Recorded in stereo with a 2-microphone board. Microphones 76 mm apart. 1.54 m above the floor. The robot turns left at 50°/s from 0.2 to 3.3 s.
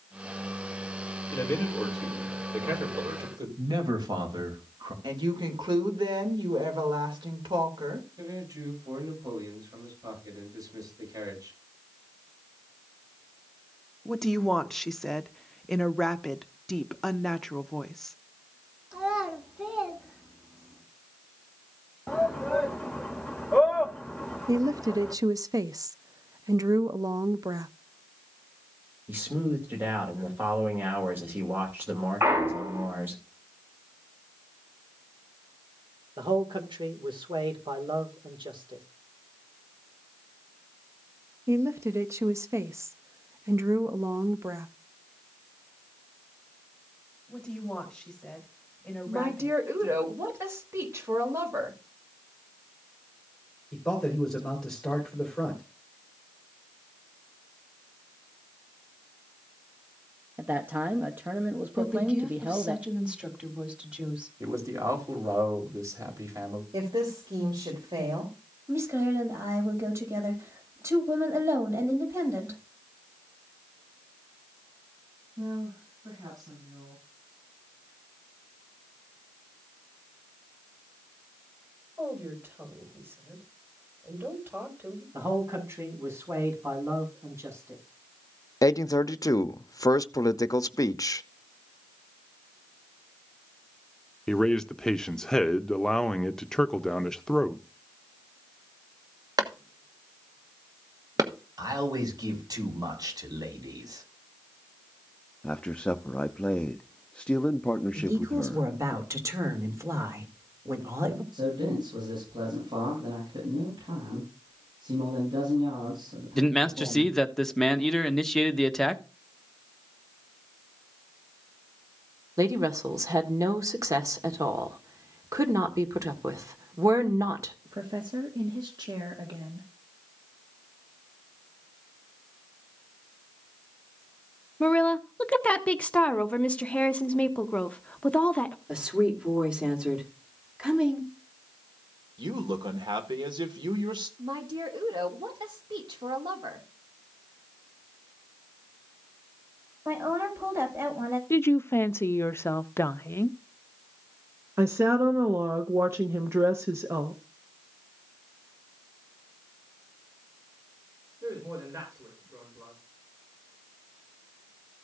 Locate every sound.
1.3 s a man speaking: 35° left, 4 m; by 3.5 s 65° right, 4 m
3.6 s a man speaking: 70° right (ahead or behind), 3 m
5.0 s a woman speaking: 85° right, 2.5 m
8.2 s a man speaking: 50° right (ahead or behind), 10 m
14.1 s a woman speaking: 5° left (ahead or behind), 0.6 m
18.9 s a child speaking: 15° right (ahead or behind), 2.5 m
22.1 s a shout: 5° left (ahead or behind), 0.8 m
24.5 s a woman speaking: 50° right (ahead or behind), 0.6 m
29.1 s a man speaking: 25° right (ahead or behind), 2.5 m
32.2 s a clunk: 35° right (ahead or behind), 5.5 m
36.2 s a man speaking: 85° right, 2 m
41.5 s a woman speaking: 35° right (ahead or behind), 1.0 m
47.3 s a woman speaking: 10° left (ahead or behind), 3.5 m
49.1 s a woman speaking: 35° right (ahead or behind), 3 m
53.7 s a man speaking: 5° left (ahead or behind), 3.5 m
60.4 s a man speaking: 25° right (ahead or behind), 0.9 m
61.8 s a woman speaking: 15° right (ahead or behind), 2.5 m
64.4 s a man speaking: 45° right (ahead or behind), 3.5 m
66.7 s a woman speaking: 85° right, 3.5 m
68.7 s a woman speaking: 40° right (ahead or behind), 6.5 m
75.4 s a woman speaking: 55° right (ahead or behind), 8 m
82.0 s a woman speaking: 30° right (ahead or behind), 6 m
85.1 s a man speaking: 35° right (ahead or behind), 5.5 m
88.6 s a man speaking: 50° left (ahead or behind), 0.6 m
94.3 s a man speaking: 10° left (ahead or behind), 0.6 m
99.4 s a clap: 55° right (ahead or behind), 1.4 m
101.6 s a man speaking: 55° right (ahead or behind), 5 m
105.4 s a man speaking: 15° left (ahead or behind), 0.6 m
108.0 s a woman speaking: 40° right (ahead or behind), 2.5 m
111.3 s a man speaking: 75° right (ahead or behind), 8.5 m
116.4 s a man speaking: 5° left (ahead or behind), 0.9 m
122.4 s a woman speaking: 45° right (ahead or behind), 1.5 m
127.7 s a woman speaking: 70° right (ahead or behind), 1.6 m
134.6 s a woman speaking: 15° left (ahead or behind), 0.8 m
138.7 s a woman speaking: 15° right (ahead or behind), 3 m
142.2 s a man speaking: 75° right (ahead or behind), 1.8 m
144.2 s a woman speaking: 80° right, 2.5 m
149.8 s a woman speaking: 35° right (ahead or behind), 6 m
151.3 s a woman speaking: 30° left (ahead or behind), 0.5 m
154.6 s a woman speaking: 35° right (ahead or behind), 0.9 m
161.2 s a man speaking: 45° right (ahead or behind), 7.5 m